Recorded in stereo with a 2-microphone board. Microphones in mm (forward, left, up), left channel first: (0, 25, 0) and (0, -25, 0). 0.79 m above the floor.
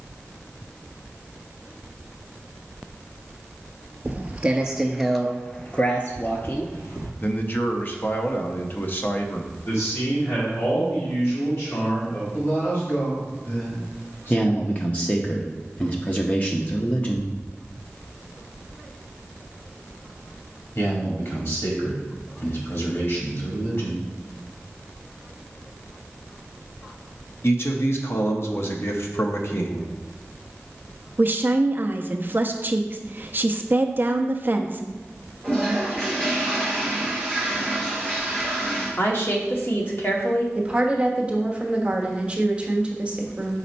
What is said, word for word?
Denniston Hill, grass walkie. Then the jurors filed out into a side room. The scene had all the usual charm of... Let us go, then. The animal becomes sacred, and his preservation is a religion. The animal becomes sacred, and its preservation is a religion. Each of these columns was a gift from a king. With shiny eyes and flushed cheeks, she sped down the fence. I shaped the seeds carefully. They parted at the door from the garden, and she returned to the sick room.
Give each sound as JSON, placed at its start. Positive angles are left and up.
{"t": 4.0, "sound": "footsteps", "side_deg": -30, "distance_m": 1.0}
{"t": 7.2, "sound": "a man speaking", "side_deg": 40, "distance_m": 0.7}
{"t": 9.7, "sound": "a man speaking", "side_deg": 55, "distance_m": 2.0}
{"t": 12.3, "sound": "a man speaking", "side_deg": 55, "distance_m": 3.0}
{"t": 14.3, "sound": "a man speaking", "side_deg": 30, "distance_m": 0.6}
{"t": 20.8, "sound": "a man speaking", "side_deg": 55, "distance_m": 1.9}
{"t": 27.4, "sound": "a man speaking", "side_deg": 50, "distance_m": 0.8}
{"t": 31.2, "sound": "a woman speaking", "side_deg": -45, "distance_m": 0.6}
{"t": 35.4, "sound": "a toilet flushing", "side_deg": 20, "distance_m": 2.5}
{"t": 39.0, "sound": "a woman speaking", "side_deg": 45, "distance_m": 1.1}
{"t": 40.5, "sound": "a woman speaking", "side_deg": -25, "distance_m": 1.1}